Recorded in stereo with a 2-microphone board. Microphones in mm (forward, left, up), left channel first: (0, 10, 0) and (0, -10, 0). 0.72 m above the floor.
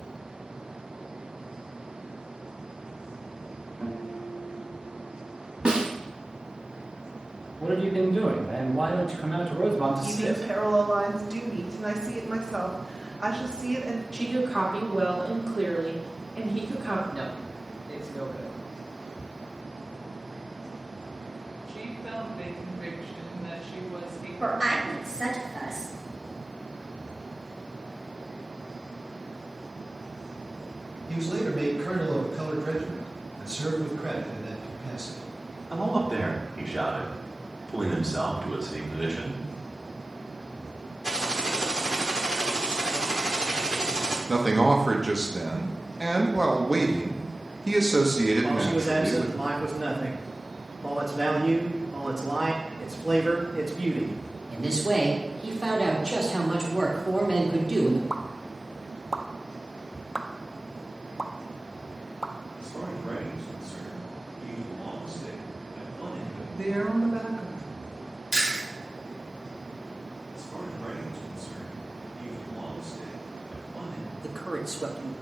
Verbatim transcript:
What have you been doing, man? Why don't you come out to Rosemont to sit? Even parallel lines do meet, and I see it myself. I shall see it, and she could copy well and clearly, and he could copy. No, it's no good. She felt a conviction that she was a... For I make such a fuss. He was later made colonel of colored regiment and served with credit in that capacity. I'm all up there, he shouted, pulling himself to a sitting position. Nothing offered just then, and while waiting, he associated While she was absent, with life was nothing. All its value, all its light, its flavor, its beauty. In this way, he found out just how much work four men could do. As far as writing is concerned, he used a long stick and one end. There on the back of it. As far as writing is concerned, he used a long stick and one end. The current swept him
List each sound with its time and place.
3.8 s a guitar: 25° left (ahead or behind), 3 m
5.7 s a snare drum: 50° right (ahead or behind), 1.3 m
7.6 s a man speaking: centre (ahead or behind), 2 m
10.0 s a woman speaking: 45° right (ahead or behind), 1.2 m
14.1 s a woman speaking: 5° left (ahead or behind), 1.1 m
17.1 s a man speaking: 30° left (ahead or behind), 1.4 m
21.7 s a woman speaking: 5° left (ahead or behind), 2.5 m
24.4 s a woman speaking: 15° right (ahead or behind), 2.5 m
31.1 s a man speaking: 35° right (ahead or behind), 3 m
35.7 s a man speaking: 40° left (ahead or behind), 2 m
41.0 s typing on a keyboard: 35° left (ahead or behind), 1.5 m
44.3 s a man speaking: 10° right (ahead or behind), 0.9 m
48.4 s a man speaking: 15° left (ahead or behind), 1.2 m
54.5 s a man speaking: 35° left (ahead or behind), 1.5 m
58.1 s a pop: 15° left (ahead or behind), 0.5 m
62.5 s a man speaking: 40° right (ahead or behind), 1.5 m
66.5 s a woman speaking: 45° left (ahead or behind), 1.2 m
68.3 s chewing: 5° right (ahead or behind), 3.5 m
70.3 s a man speaking: 15° left (ahead or behind), 2.5 m
74.2 s a man speaking: 15° right (ahead or behind), 0.8 m